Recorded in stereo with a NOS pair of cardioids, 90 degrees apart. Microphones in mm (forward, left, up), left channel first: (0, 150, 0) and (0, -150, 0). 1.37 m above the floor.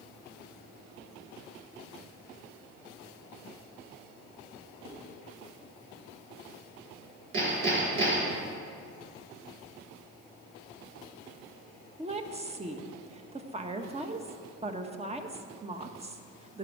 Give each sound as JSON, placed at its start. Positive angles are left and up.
{"t": 4.8, "sound": "dishes clattering", "azimuth_deg": -60, "distance_m": 4.5}
{"t": 7.3, "sound": "hammering", "azimuth_deg": -65, "distance_m": 4.5}
{"t": 12.0, "sound": "a woman speaking", "azimuth_deg": -20, "distance_m": 1.4}